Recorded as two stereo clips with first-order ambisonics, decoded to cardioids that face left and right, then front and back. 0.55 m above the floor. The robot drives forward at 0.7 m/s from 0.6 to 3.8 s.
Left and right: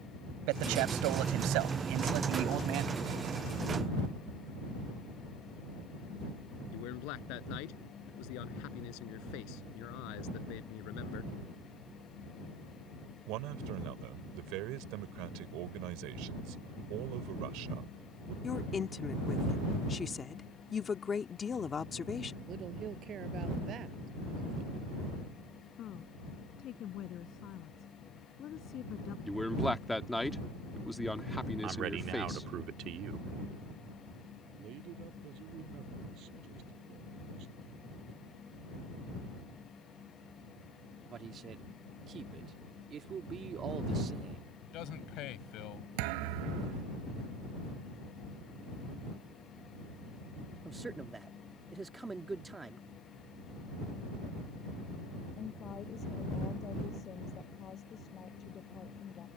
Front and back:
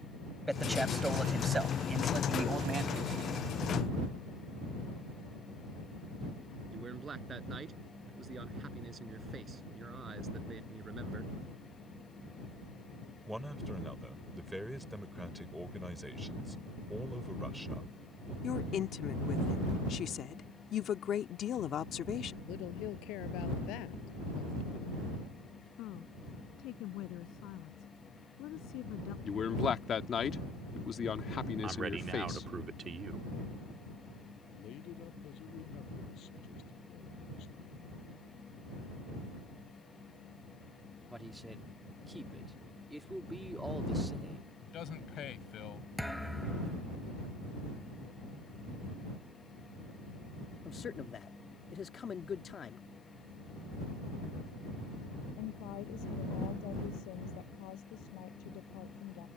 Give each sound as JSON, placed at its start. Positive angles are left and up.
{"t": 0.5, "sound": "a man speaking", "azimuth_deg": -90}
{"t": 6.7, "sound": "a man speaking", "azimuth_deg": 110}
{"t": 13.3, "sound": "a man speaking", "azimuth_deg": -90}
{"t": 18.4, "sound": "a woman speaking", "azimuth_deg": 30}
{"t": 22.4, "sound": "a woman speaking", "azimuth_deg": -35}
{"t": 25.8, "sound": "a woman speaking", "azimuth_deg": 40}
{"t": 29.2, "sound": "a man speaking", "azimuth_deg": 10}
{"t": 31.6, "sound": "a man speaking", "azimuth_deg": -120}
{"t": 34.5, "sound": "a man speaking", "azimuth_deg": -50}
{"t": 41.1, "sound": "a man speaking", "azimuth_deg": -95}
{"t": 44.6, "sound": "a man speaking", "azimuth_deg": 50}
{"t": 46.0, "sound": "a thud", "azimuth_deg": -90}
{"t": 50.6, "sound": "a man speaking", "azimuth_deg": -25}
{"t": 55.4, "sound": "a woman speaking", "azimuth_deg": 25}